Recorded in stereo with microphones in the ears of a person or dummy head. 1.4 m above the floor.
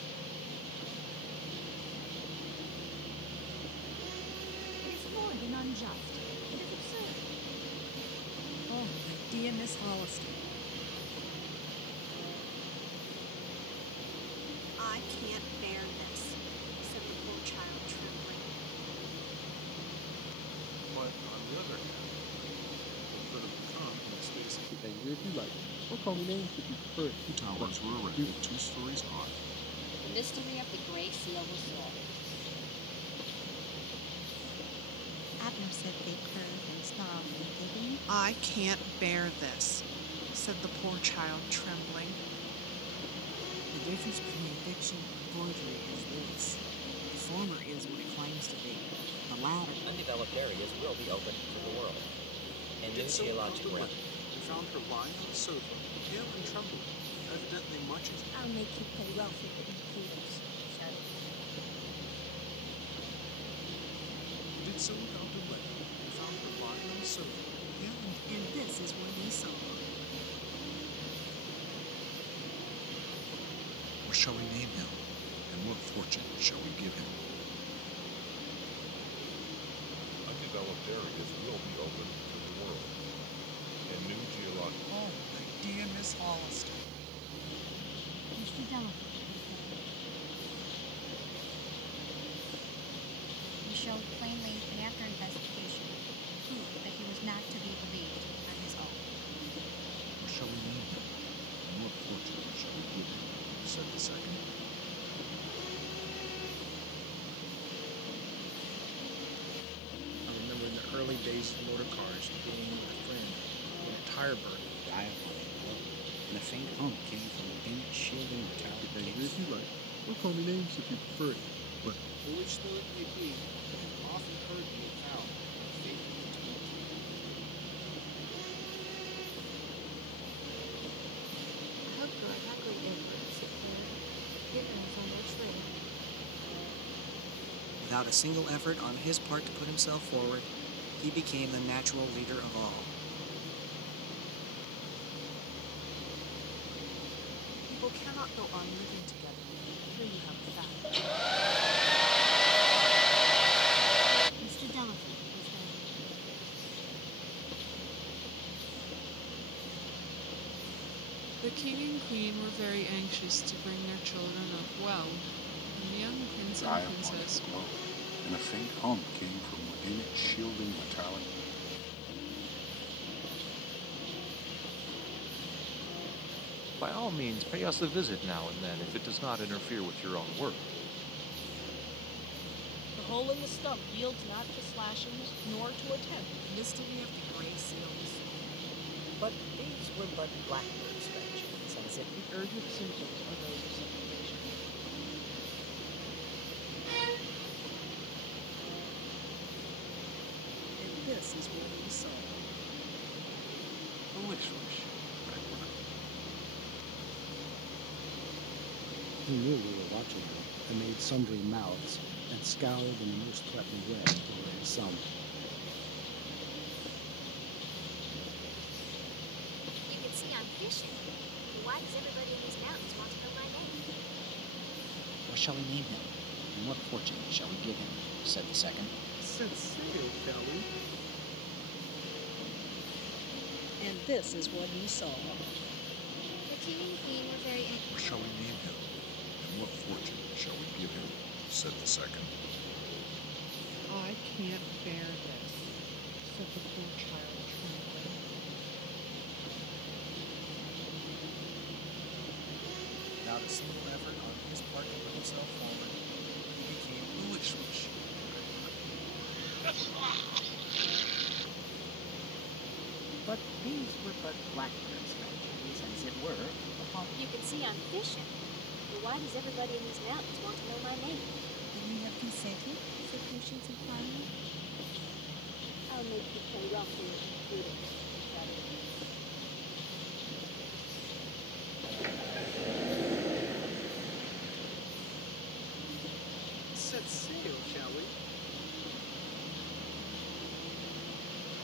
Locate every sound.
4.8 s a woman speaking: 65° right (ahead or behind)
8.7 s a woman speaking: 55° left (ahead or behind)
14.8 s a woman speaking: 70° right (ahead or behind)
20.9 s a man speaking: 85° right
24.7 s a man speaking: 15° left (ahead or behind)
27.3 s a man speaking: 30° right (ahead or behind)
30.0 s a woman speaking: 30° left (ahead or behind)
35.4 s a woman speaking: 60° left (ahead or behind)
38.1 s a woman speaking: 75° right (ahead or behind)
43.7 s a woman speaking: 40° right (ahead or behind)
49.9 s a man speaking: 35° right (ahead or behind)
52.9 s a man speaking: 70° left (ahead or behind)
58.3 s a woman speaking: 65° left (ahead or behind)
64.6 s a man speaking: 75° left (ahead or behind)
68.3 s a woman speaking: 60° right (ahead or behind)
74.0 s a man speaking: 70° right (ahead or behind)
80.3 s a man speaking: 40° right (ahead or behind)
84.9 s a woman speaking: 50° right (ahead or behind)
88.4 s a woman speaking: 50° right (ahead or behind)
93.6 s a woman speaking: 40° right (ahead or behind)
100.2 s a man speaking: 75° right (ahead or behind)
110.3 s a man speaking: 60° right (ahead or behind)
114.7 s a man speaking: 35° right (ahead or behind)
118.8 s a man speaking: 45° right (ahead or behind)
122.2 s a man speaking: 55° right (ahead or behind)
131.9 s a woman speaking: 75° right (ahead or behind)
137.8 s a man speaking: 80° right
147.7 s a woman speaking: 80° left
150.8 s a hair dryer: centre (ahead or behind)
154.4 s a woman speaking: 30° right (ahead or behind)
161.4 s a woman speaking: 70° right (ahead or behind)
166.4 s a man speaking: 25° left (ahead or behind)
176.8 s a man speaking: 5° right (ahead or behind)
183.0 s a woman speaking: 25° left (ahead or behind)
186.4 s a woman speaking: 60° right (ahead or behind)
189.2 s a man speaking: 25° right (ahead or behind)
192.1 s a woman speaking: centre (ahead or behind)
196.8 s a violin: 60° right (ahead or behind)
200.8 s a woman speaking: 50° right (ahead or behind)
204.1 s a woman speaking: 10° right (ahead or behind)
209.3 s a man speaking: 65° right (ahead or behind)
214.1 s knocking: 50° right (ahead or behind)
219.9 s a woman speaking: 85° right
225.3 s a man speaking: 25° right (ahead or behind)
229.2 s a man speaking: 60° right (ahead or behind)
233.8 s a woman speaking: 30° left (ahead or behind)
236.5 s a woman speaking: 65° left (ahead or behind)
237.9 s a man speaking: 60° left (ahead or behind)
243.9 s a woman speaking: 45° right (ahead or behind)
253.2 s a man speaking: 50° right (ahead or behind)
257.2 s a woman speaking: 85° right
259.2 s a cough: 35° right (ahead or behind)
263.2 s a man speaking: 10° left (ahead or behind)
267.2 s a woman speaking: 25° right (ahead or behind)
271.7 s a woman speaking: 40° right (ahead or behind)
275.9 s a woman speaking: 45° left (ahead or behind)
281.9 s a sliding door: 10° right (ahead or behind)
286.8 s a man speaking: 65° left (ahead or behind)